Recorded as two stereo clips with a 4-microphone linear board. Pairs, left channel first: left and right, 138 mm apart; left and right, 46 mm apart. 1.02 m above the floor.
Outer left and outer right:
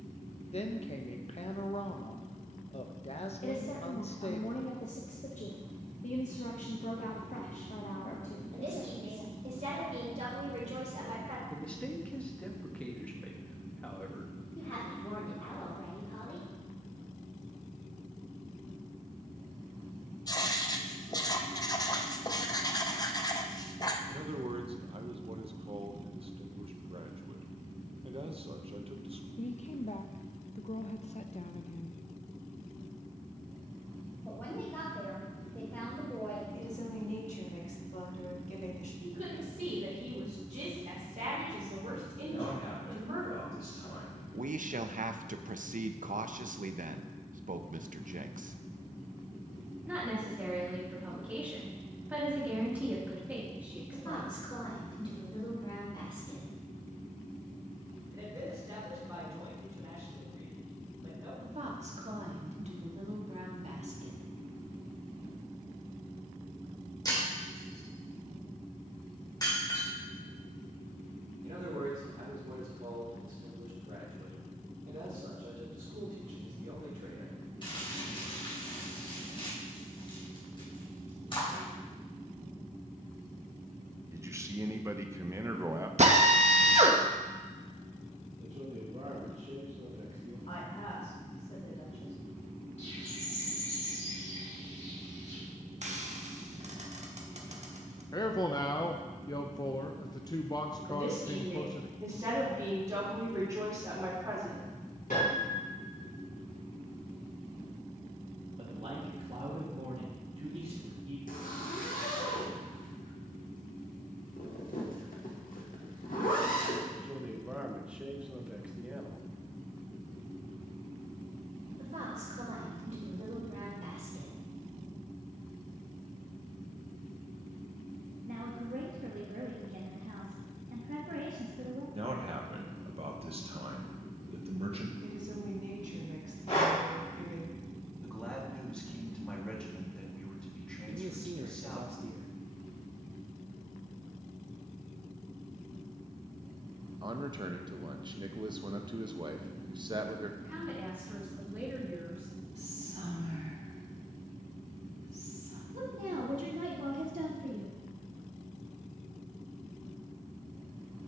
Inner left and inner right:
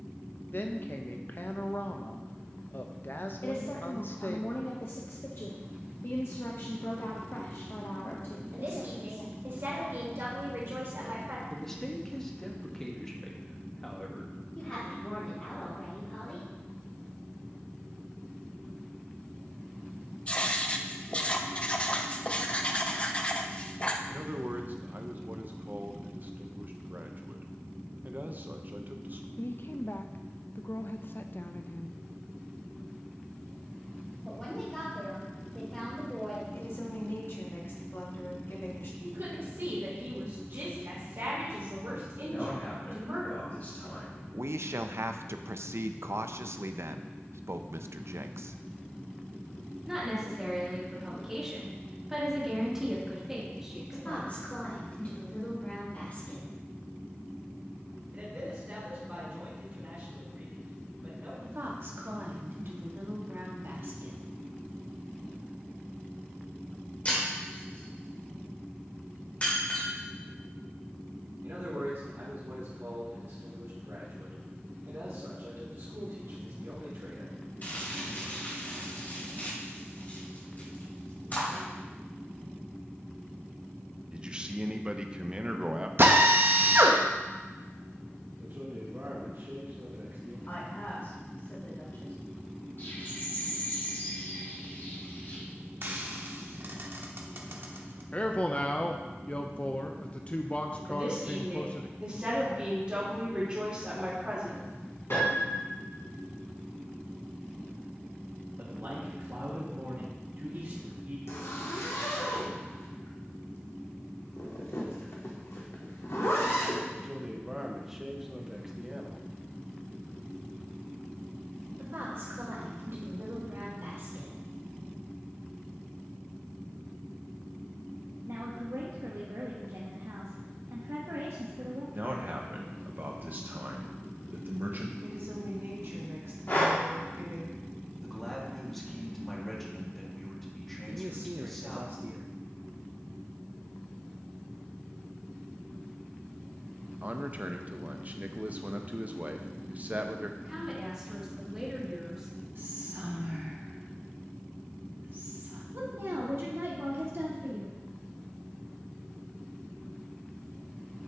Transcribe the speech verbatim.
Then came a panorama of dazzling It is certain that on the morning of the sixth of June, the insurrection broke out afresh by the hour of two. And this evening, instead of being doubly rejoiced at my presence. In the state-kissed deprecator's faith, however. You haven't worn it out already, Polly. In other words, I was what is called a distinguished graduate. And as such, I took to school. When he came back, the girl had sat down again. But when they got there, they found the boy. It is only nature makes the blunder of giving. He couldn't see that he was just as savage as the worst Indian. No happened to murder all this time. We shall have to proceed cautiously then, spoke Mister Jenks. Not necessarily for publication, but as a guarantee of good faith, she explained. The fox climbed into a little brown basket. It had been established by a joint international agreement, but no. The fox climbed into the little brown basket. In other words, I was what is called a distinguished graduate, and as such, I took to school teaching as the only trade I could. Did you see anybody come in or go out? That's when the environment changed so Dexter. I asked, said the Duchess. Careful now, yelled Fuller, as the two boxcars came closer. Instead of being doubly rejoiced at my presence. A blank cloud of morning to eastward deep. Until the environment shapes and affects the animal. The fox climbed into a little brown basket. Now it grew really early again in the house, and preparations for the wedding. Now it happened about this time that the merchant. It is only nature makes the blunder of giving. The glad news came to my regiment that we were to be transferred to the south. On returning to lunch, Nicholas went up to his wife, who sat with her. Hamlet asked her as the later years. Summer. Summer. Look now what your night ball has done for you.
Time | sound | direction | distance
0.5 | a woman speaking | 50° left (ahead or behind) | 0.7 m
3.4 | a woman speaking | 60° left (ahead or behind) | 0.8 m
8.5 | a woman speaking | 60° right (ahead or behind) | 3.5 m
11.5 | a man speaking | 10° left (ahead or behind) | 1.2 m
14.6 | a woman speaking | 30° left (ahead or behind) | 2.5 m
20.3 | writing | 25° left (ahead or behind) | 0.6 m
24.1 | a man speaking | 45° right (ahead or behind) | 0.7 m
29.4 | a woman speaking | 55° left (ahead or behind) | 0.5 m
34.2 | a woman speaking | 15° left (ahead or behind) | 3 m
36.5 | a woman speaking | 60° left (ahead or behind) | 1.7 m
39.0 | a woman speaking | 60° right (ahead or behind) | 3 m
42.3 | a man speaking | 60° left (ahead or behind) | 3.5 m
44.3 | a man speaking | 70° right (ahead or behind) | 0.5 m
49.9 | a woman speaking | 10° right (ahead or behind) | 2.5 m
53.9 | a woman speaking | 35° left (ahead or behind) | 3.5 m
58.1 | a man speaking | 25° right (ahead or behind) | 3.5 m
61.4 | a woman speaking | 55° right (ahead or behind) | 1.6 m
67.0 | breaking glass | 30° left (ahead or behind) | 2.5 m
71.4 | a man speaking | 80° right | 2.5 m
77.6 | crumpling | 40° left (ahead or behind) | 3 m
84.1 | a man speaking | 20° right (ahead or behind) | 0.6 m
86.0 | a drill | 55° right (ahead or behind) | 0.8 m
88.4 | a man speaking | 55° right (ahead or behind) | 1.8 m
90.5 | a woman speaking | 55° left (ahead or behind) | 4 m
92.8 | a bird | 55° left (ahead or behind) | 3 m
95.8 | frying | 55° right (ahead or behind) | 0.9 m
98.1 | a man speaking | 30° left (ahead or behind) | 0.5 m
100.9 | a woman speaking | 25° right (ahead or behind) | 3.5 m
105.1 | a piano | 70° left (ahead or behind) | 4 m
108.6 | a man speaking | 45° right (ahead or behind) | 1.6 m
111.3 | a zipper | 80° left | 1.3 m
116.9 | a man speaking | 10° right (ahead or behind) | 1.0 m
121.8 | a woman speaking | 65° right (ahead or behind) | 3.5 m
128.2 | a woman speaking | 75° right (ahead or behind) | 1.1 m
131.9 | a man speaking | 45° right (ahead or behind) | 1.2 m
135.0 | a woman speaking | 60° right (ahead or behind) | 1.9 m
136.5 | breathing | 50° left (ahead or behind) | 2 m
138.0 | a man speaking | 5° left (ahead or behind) | 1.8 m
140.9 | a man speaking | 50° right (ahead or behind) | 0.6 m
147.0 | a man speaking | 35° right (ahead or behind) | 0.7 m
150.4 | a woman speaking | 15° right (ahead or behind) | 2 m
152.6 | whispering | 60° right (ahead or behind) | 3.5 m
155.7 | a woman speaking | 70° right (ahead or behind) | 2 m